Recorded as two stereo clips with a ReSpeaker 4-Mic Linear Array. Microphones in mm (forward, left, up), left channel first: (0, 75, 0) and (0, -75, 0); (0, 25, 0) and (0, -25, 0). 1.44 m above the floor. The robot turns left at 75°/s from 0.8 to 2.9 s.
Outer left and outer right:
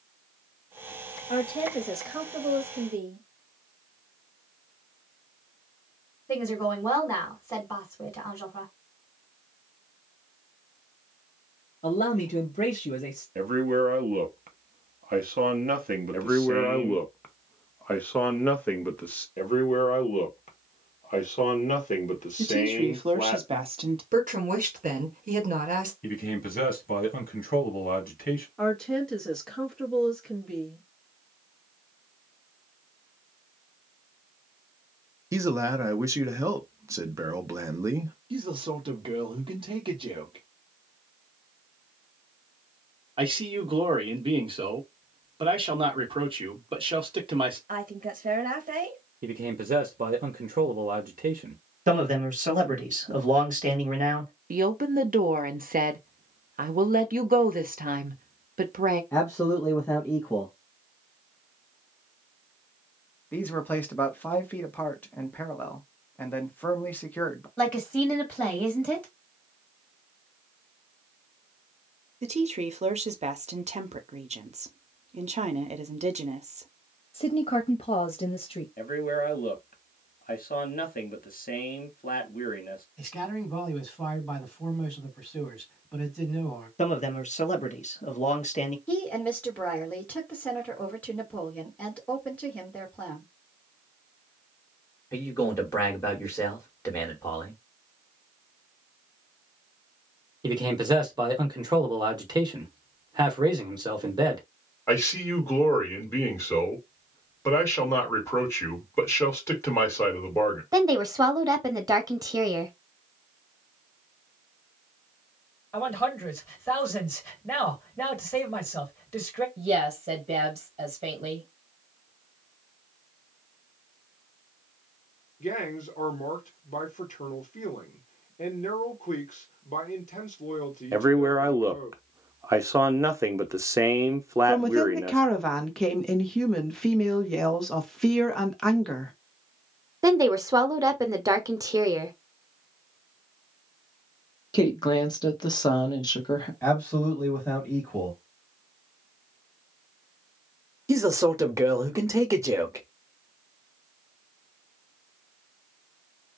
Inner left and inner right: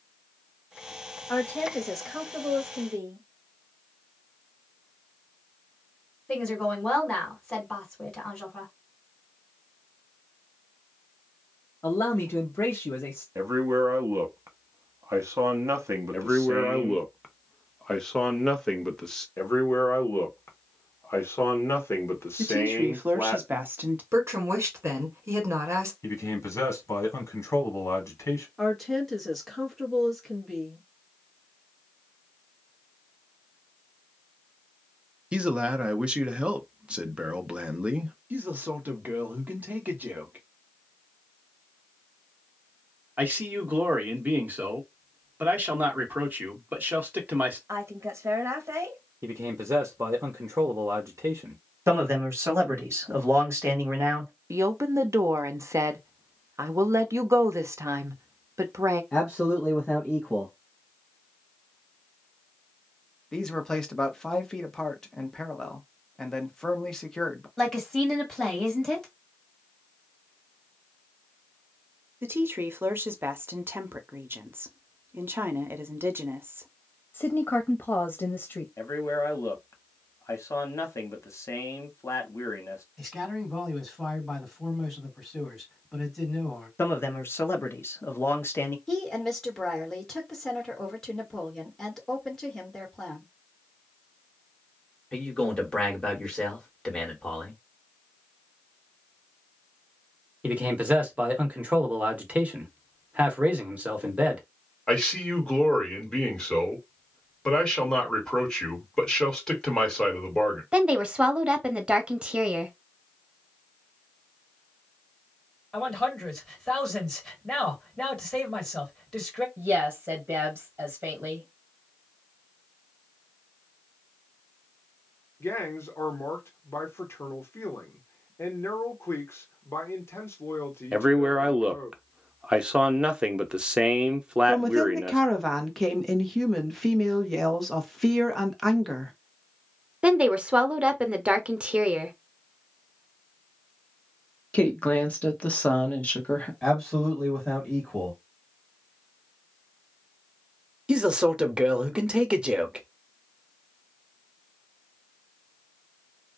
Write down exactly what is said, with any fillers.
Our tent is as comfortable as can be. Things are going well now, said Bossuet to Enjolras. Allow me to embrace you as a... Everywhere I looked, I saw nothing but Everywhere the same... I looked, I saw nothing but the... Everywhere I looked, I saw nothing but the, the same flat... Bastard. Bertram wished then he had not asked. He became possessed by uncontrollable agitation. Our tent is as comfortable as can be. He's a lad I wish you to help, said Beryl blandly. He's the sort of girl who can take a joke. I see you glory in being so, but I shall not reproach you, but shall stick to my... I think that's fair enough, eh? He became possessed by uncontrollable agitation. Some of them are celebrities of long-standing renown. He opened the door and said, I will let you go this time, but pray... Absolutely without equal. These were placed about five feet apart and parallel, and then firmly secured. Like a scene in a play, isn't it? The tea tree flourishes best in temperate regions. In China, it is indigenous. Sidney Carton paused in the street. Everywhere I looked, I saw nothing but the same flat weariness. A scattering volley was fired by the foremost of the pursuers, but it did no harm. Some of them are celebrities of long-standing... He and Mister Brierly took the senator over to Napoleon and opened to him their plan. Are you going to brag about yourself? Demanded Polly. He became possessed by uncontrollable agitation, half raising himself in bed. I see you glory in being so, but I shall not reproach you, but shall stick to my side of the bargain. Then they were swallowed up in the dark interior. I want hundreds, thousands, now, now to save myself. Disgrace. Yes, said Babs, as faintly. Gangs are marked by fraternal feeling, and narrow cliques by intense loyalty. Everywhere I looked, I saw nothing but the same flat weariness. From within weariness. The caravan came inhuman female yells of fear and anger. Then they were swallowed up in the dark interior. Kate glanced at the sun and shook her head. Absolutely without equal. He's the sort of girl who can take a joke.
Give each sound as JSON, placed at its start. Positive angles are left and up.
{"t": 1.3, "sound": "a woman speaking", "azimuth_deg": 55, "distance_m": 0.8}
{"t": 6.3, "sound": "a woman speaking", "side_deg": 20, "distance_m": 1.7}
{"t": 11.8, "sound": "a man speaking", "side_deg": 50, "distance_m": 0.7}
{"t": 13.3, "sound": "a man speaking", "side_deg": -75, "distance_m": 0.7}
{"t": 16.1, "sound": "a man speaking", "side_deg": 10, "distance_m": 0.8}
{"t": 19.4, "sound": "a man speaking", "side_deg": 55, "distance_m": 0.9}
{"t": 22.4, "sound": "a woman speaking", "side_deg": -40, "distance_m": 0.8}
{"t": 24.1, "sound": "a woman speaking", "side_deg": -60, "distance_m": 1.3}
{"t": 26.0, "sound": "a man speaking", "side_deg": 75, "distance_m": 1.3}
{"t": 28.6, "sound": "a woman speaking", "side_deg": 5, "distance_m": 0.9}
{"t": 35.3, "sound": "a man speaking", "side_deg": -20, "distance_m": 0.6}
{"t": 38.3, "sound": "a man speaking", "side_deg": -35, "distance_m": 0.9}
{"t": 43.2, "sound": "a man speaking", "side_deg": -35, "distance_m": 1.0}
{"t": 47.7, "sound": "a woman speaking", "side_deg": -65, "distance_m": 0.8}
{"t": 49.2, "sound": "a man speaking", "side_deg": -75, "distance_m": 0.6}
{"t": 51.9, "sound": "a man speaking", "side_deg": -60, "distance_m": 1.1}
{"t": 54.5, "sound": "a woman speaking", "side_deg": -70, "distance_m": 0.6}
{"t": 59.1, "sound": "a man speaking", "side_deg": 15, "distance_m": 0.8}
{"t": 63.3, "sound": "a man speaking", "side_deg": 10, "distance_m": 0.7}
{"t": 67.6, "sound": "a woman speaking", "side_deg": 15, "distance_m": 1.6}
{"t": 72.2, "sound": "a woman speaking", "side_deg": -50, "distance_m": 0.5}
{"t": 77.1, "sound": "a woman speaking", "side_deg": 45, "distance_m": 0.5}
{"t": 78.8, "sound": "a man speaking", "side_deg": 75, "distance_m": 1.0}
{"t": 83.0, "sound": "a man speaking", "side_deg": 15, "distance_m": 1.7}
{"t": 86.8, "sound": "a man speaking", "side_deg": 50, "distance_m": 0.7}
{"t": 88.9, "sound": "a woman speaking", "side_deg": 10, "distance_m": 1.3}
{"t": 95.1, "sound": "a man speaking", "side_deg": 20, "distance_m": 1.4}
{"t": 100.4, "sound": "a man speaking", "side_deg": -30, "distance_m": 1.1}
{"t": 104.9, "sound": "a man speaking", "side_deg": 15, "distance_m": 1.4}
{"t": 110.7, "sound": "a woman speaking", "side_deg": -25, "distance_m": 0.8}
{"t": 115.7, "sound": "a man speaking", "side_deg": 15, "distance_m": 1.6}
{"t": 119.6, "sound": "a woman speaking", "side_deg": -50, "distance_m": 1.2}
{"t": 125.4, "sound": "a man speaking", "side_deg": 55, "distance_m": 1.0}
{"t": 130.9, "sound": "a man speaking", "side_deg": -20, "distance_m": 0.5}
{"t": 134.5, "sound": "a woman speaking", "side_deg": 5, "distance_m": 0.7}
{"t": 140.0, "sound": "a woman speaking", "side_deg": -25, "distance_m": 0.5}
{"t": 144.5, "sound": "a woman speaking", "side_deg": 30, "distance_m": 0.9}
{"t": 146.6, "sound": "a man speaking", "side_deg": 10, "distance_m": 1.6}
{"t": 150.9, "sound": "a man speaking", "side_deg": -20, "distance_m": 0.6}